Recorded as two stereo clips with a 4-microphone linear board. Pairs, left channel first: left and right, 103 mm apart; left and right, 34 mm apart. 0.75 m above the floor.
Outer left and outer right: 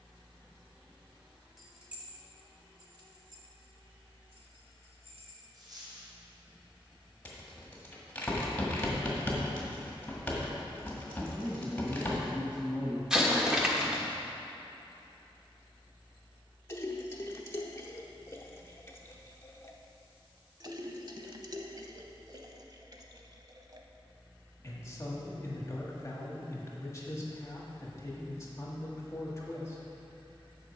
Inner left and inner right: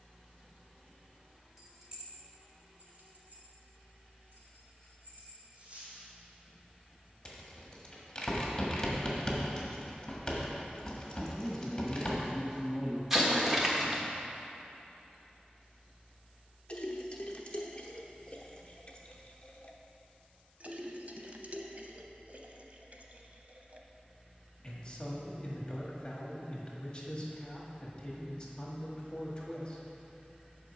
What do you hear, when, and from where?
1.6 s keys jangling: centre (ahead or behind), 1.7 m; by 5.4 s 90° right, 3.5 m
5.5 s a dropped coin: 40° right (ahead or behind), 2.5 m
7.2 s a rattle: 15° left (ahead or behind), 1.6 m
11.2 s a man speaking: 15° right (ahead or behind), 1.3 m
13.1 s an explosion: 5° right (ahead or behind), 1.1 m
16.7 s a splash: 25° left (ahead or behind), 0.8 m
20.6 s a splash: 45° right (ahead or behind), 0.7 m
24.6 s a man speaking: 30° left (ahead or behind), 1.6 m